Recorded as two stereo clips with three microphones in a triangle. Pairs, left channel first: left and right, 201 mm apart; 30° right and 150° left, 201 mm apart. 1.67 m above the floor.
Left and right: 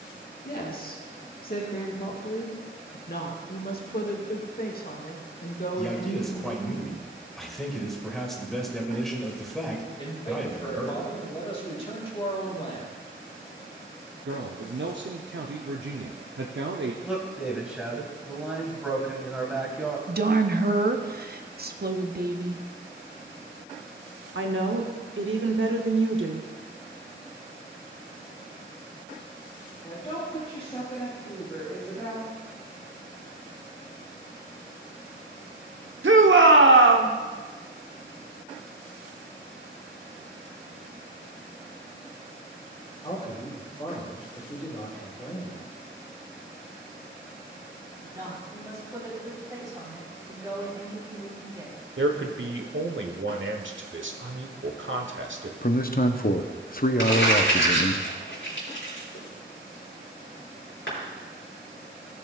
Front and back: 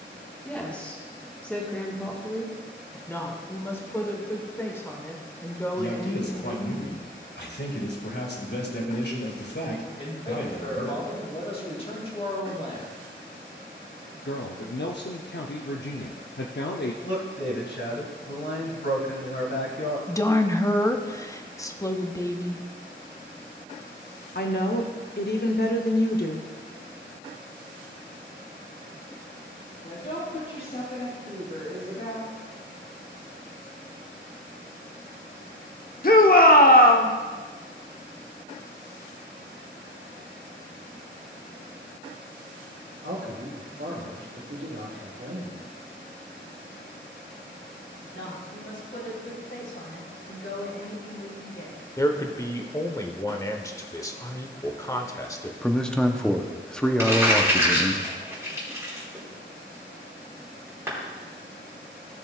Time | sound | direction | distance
0.5 | a woman speaking | 50° left | 1.5 m
2.9 | a woman speaking | 50° left | 1.2 m
5.8 | a man speaking | straight ahead | 1.9 m
10.0 | a man speaking | 30° left | 3.5 m
14.2 | a man speaking | 65° right | 0.7 m
17.0 | a man speaking | 5° right | 1.9 m
20.1 | a woman speaking | 100° right | 0.8 m
24.4 | a woman speaking | 70° right | 0.9 m
29.8 | a woman speaking | 15° left | 3 m
36.0 | a shout | 75° right | 1.1 m
43.0 | a man speaking | 150° left | 2.5 m
48.0 | a woman speaking | 20° right | 4 m
52.0 | a man speaking | 105° right | 1.1 m
55.6 | a man speaking | 55° left | 0.7 m
57.0 | crumpling | 75° left | 4 m